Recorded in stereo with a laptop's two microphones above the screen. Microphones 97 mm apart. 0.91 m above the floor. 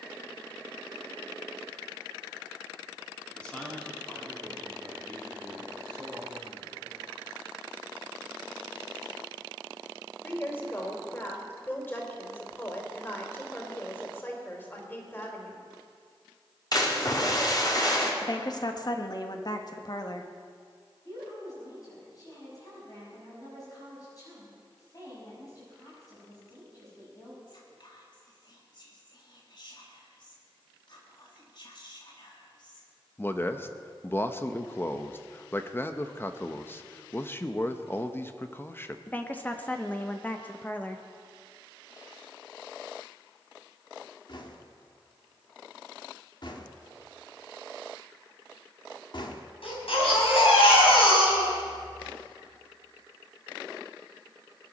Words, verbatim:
The silence of Bible reading that Jesus reads so often. Three years ago, Raph, Bill Judkins, a poet, and I took our meals at Cypher's on eighth Avenue. The banker stopped suddenly and went back to the parlor. We would always look at each other. She had a telegram from her Lois College chum saying that Mister Claxton was dangerously ill. Sometimes the things you see in the shadows are more than just shadows. Modeste blossomed and closed like that of Catullus. Was she worth all these precautions? The banker stopped suddenly and went back to the parlor.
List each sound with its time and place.
3.3 s a man speaking: 10° left (ahead or behind), 2.5 m
10.2 s a woman speaking: 25° left (ahead or behind), 4 m
16.7 s a splash: 45° left (ahead or behind), 3 m
18.2 s a woman speaking: 45° left (ahead or behind), 1.5 m
21.1 s a woman speaking: 40° left (ahead or behind), 7 m
27.5 s whispering: 55° left (ahead or behind), 1.7 m
33.2 s a man speaking: 25° left (ahead or behind), 0.6 m
39.1 s a woman speaking: 20° left (ahead or behind), 0.9 m
44.3 s knocking: 55° left (ahead or behind), 1.6 m
49.6 s a baby crying: 80° left, 4.5 m